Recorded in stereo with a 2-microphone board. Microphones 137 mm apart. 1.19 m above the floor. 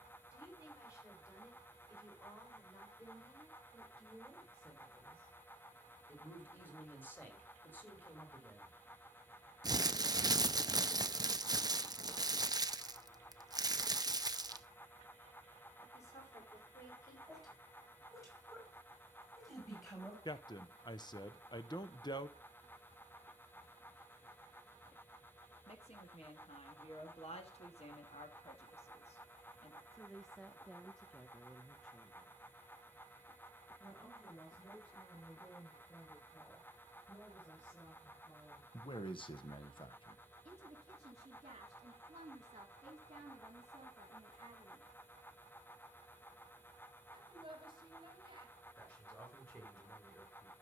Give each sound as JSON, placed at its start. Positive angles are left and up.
{"t": 0.3, "sound": "a woman speaking", "side_deg": 20, "distance_m": 4.0}
{"t": 3.7, "sound": "a woman speaking", "side_deg": 15, "distance_m": 5.0}
{"t": 6.1, "sound": "a man speaking", "side_deg": 15, "distance_m": 3.0}
{"t": 9.6, "sound": "crumpling", "side_deg": -30, "distance_m": 0.5}
{"t": 15.9, "sound": "a woman speaking", "side_deg": 20, "distance_m": 3.5}
{"t": 17.3, "sound": "a woman speaking", "side_deg": 25, "distance_m": 5.5}
{"t": 20.2, "sound": "a man speaking", "side_deg": 30, "distance_m": 0.7}
{"t": 25.7, "sound": "a woman speaking", "side_deg": 50, "distance_m": 1.9}
{"t": 29.9, "sound": "a woman speaking", "side_deg": 5, "distance_m": 0.7}
{"t": 33.8, "sound": "a woman speaking", "side_deg": 15, "distance_m": 5.0}
{"t": 38.7, "sound": "a man speaking", "side_deg": 40, "distance_m": 1.0}
{"t": 40.5, "sound": "a woman speaking", "side_deg": -45, "distance_m": 2.0}
{"t": 47.1, "sound": "a woman speaking", "side_deg": -40, "distance_m": 3.0}
{"t": 48.8, "sound": "a man speaking", "side_deg": 15, "distance_m": 5.0}